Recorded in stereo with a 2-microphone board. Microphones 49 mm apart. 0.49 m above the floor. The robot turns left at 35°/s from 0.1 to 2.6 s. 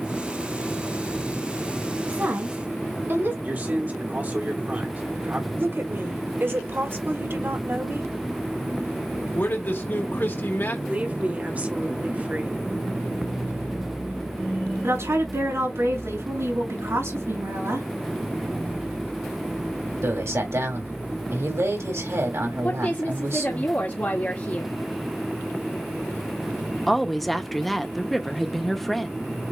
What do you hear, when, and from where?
2.0 s a woman speaking: 40° right (ahead or behind), 2 m; by 3.3 s 55° right (ahead or behind), 2 m
3.4 s a man speaking: 40° right (ahead or behind), 1.3 m
5.6 s a woman speaking: 50° right (ahead or behind), 1.3 m
9.3 s a man speaking: 45° left (ahead or behind), 1.5 m
10.9 s a woman speaking: 30° right (ahead or behind), 1.3 m
14.8 s a woman speaking: 70° right (ahead or behind), 4 m
20.0 s a man speaking: 70° right (ahead or behind), 2.5 m
22.6 s a woman speaking: 35° left (ahead or behind), 1.0 m
26.9 s a woman speaking: centre (ahead or behind), 0.8 m